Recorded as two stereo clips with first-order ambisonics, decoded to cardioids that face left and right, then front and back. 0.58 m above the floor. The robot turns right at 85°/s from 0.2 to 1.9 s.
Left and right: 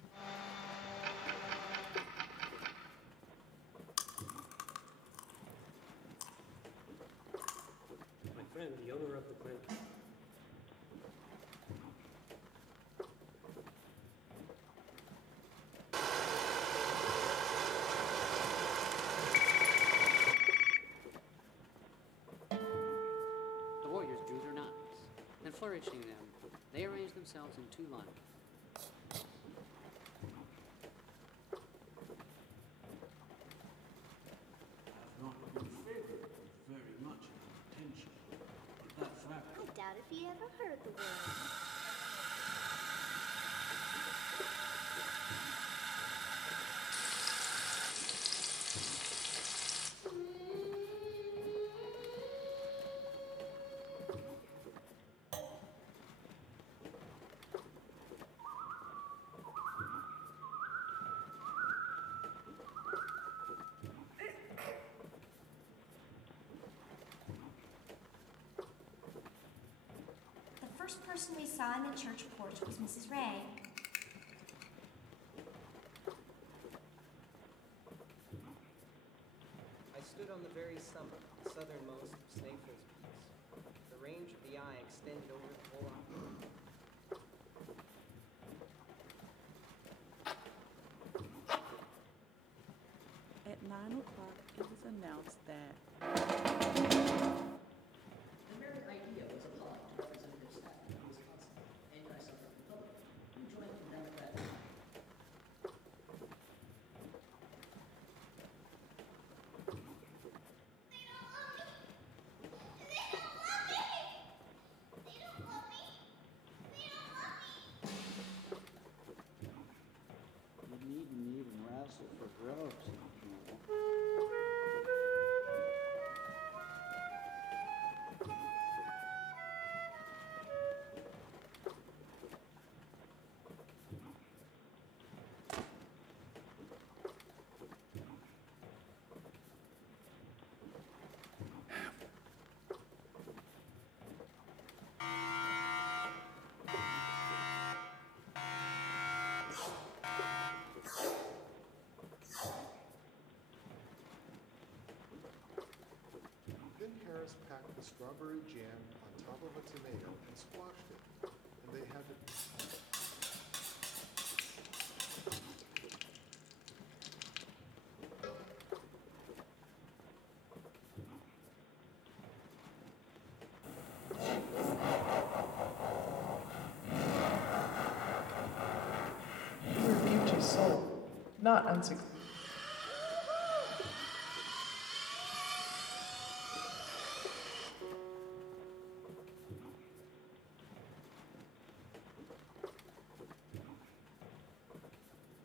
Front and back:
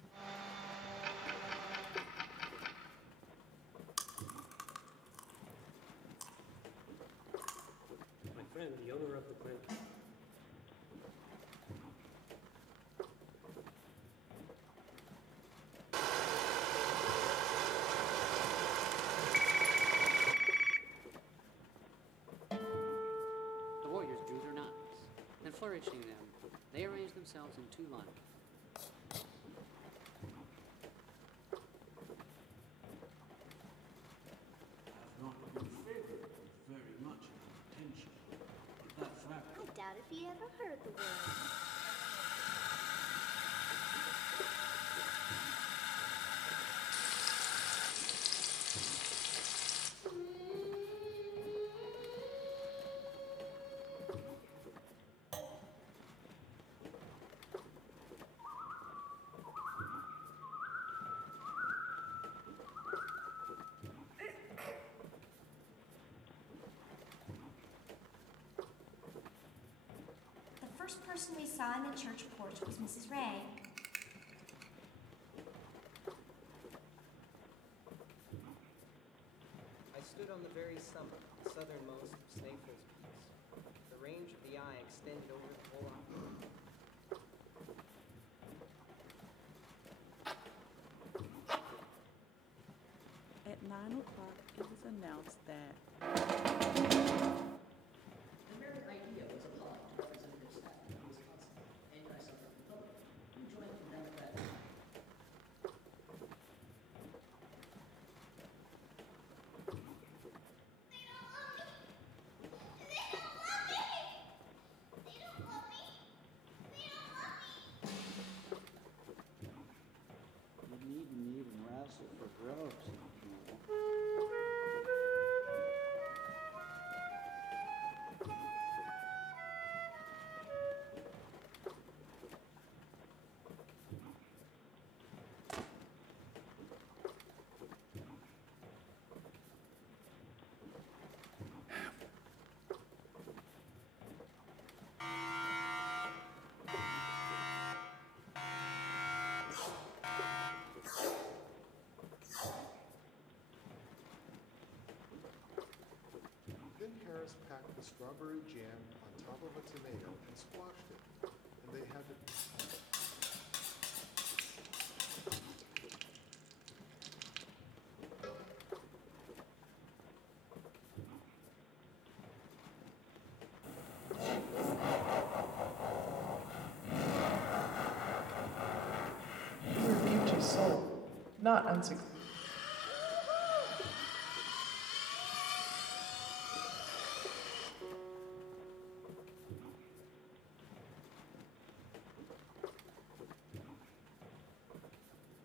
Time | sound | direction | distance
1.0 | ticking | 135° right | 3 m
4.0 | chewing | 85° left | 1.5 m
8.3 | a man speaking | 25° left | 2 m
9.7 | a snare drum | 50° right | 5 m
15.9 | crushing | 145° right | 1.2 m
19.3 | a phone ringing | 90° left | 0.5 m
22.5 | a guitar | 85° right | 4 m
23.8 | a man speaking | 140° left | 0.9 m
28.8 | writing | 50° right | 1.4 m
34.9 | a man speaking | 130° right | 5 m
39.5 | a woman speaking | 100° right | 1.5 m
41.0 | crushing | 20° right | 1.1 m
46.9 | frying | 10° left | 1.8 m
50.0 | singing | 35° left | 7.5 m
55.3 | a clunk | 115° right | 3 m
58.4 | a bird | 75° right | 5 m
64.2 | a sneeze | 105° right | 3 m
70.6 | a woman speaking | 55° left | 3 m
73.6 | a rattle | 105° left | 1.1 m
79.9 | a man speaking | 20° right | 1.8 m
86.1 | breathing | 25° right | 9.5 m
90.2 | a zipper | 90° left | 1.2 m
93.5 | a woman speaking | 45° right | 0.7 m
96.0 | knocking | 145° right | 0.7 m
98.5 | a man speaking | 50° left | 9.5 m
104.4 | a gunshot | 165° left | 3 m
110.9 | crying | 55° right | 6.5 m
117.8 | a snare drum | 35° left | 9 m
120.6 | a man speaking | 130° left | 1.1 m
123.7 | a flute | 125° right | 2.5 m
135.5 | a gunshot | 110° right | 1.0 m
141.7 | whispering | 135° right | 0.8 m
145.0 | a siren | 80° left | 4.5 m
149.5 | tape being pulled | 15° left | 5.5 m
156.8 | a man speaking | 50° right | 1.9 m
162.3 | cutlery clinking | 5° right | 3 m
164.4 | frying | 135° left | 0.7 m
168.2 | a cowbell | 70° left | 3.5 m
173.6 | laughter | 50° left | 2.5 m
179.8 | a woman speaking | 125° left | 3 m
182.2 | a splash | 10° right | 2.5 m
187.8 | a guitar | 105° right | 0.7 m